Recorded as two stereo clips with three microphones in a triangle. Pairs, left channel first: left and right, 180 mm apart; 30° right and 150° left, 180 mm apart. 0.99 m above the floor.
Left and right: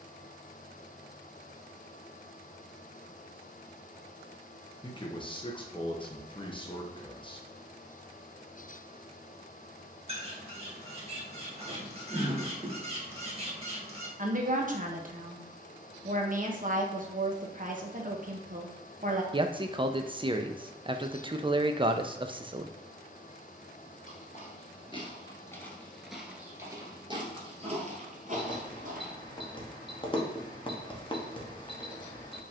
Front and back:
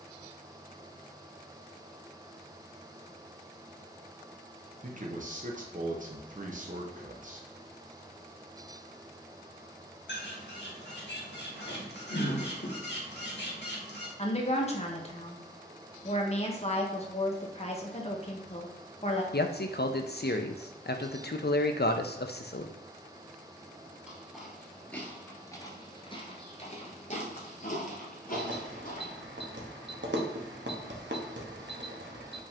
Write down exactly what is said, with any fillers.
I think it was six bullets and three sword cuts. Underground Chinatown, where a man's life was worth the price of an opium pill or like Piazzi called it Ceres, after the tutelary goddess of Sicily.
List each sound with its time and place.
4.8 s a man speaking: 140° left, 0.9 m
10.1 s a bird: 35° right, 1.2 m
14.2 s a woman speaking: 70° right, 0.9 m
19.3 s a man speaking: 30° right, 0.5 m
24.1 s footsteps: 70° left, 1.4 m; by 29.1 s 60° right, 2.0 m
28.3 s keys jangling: 150° left, 0.9 m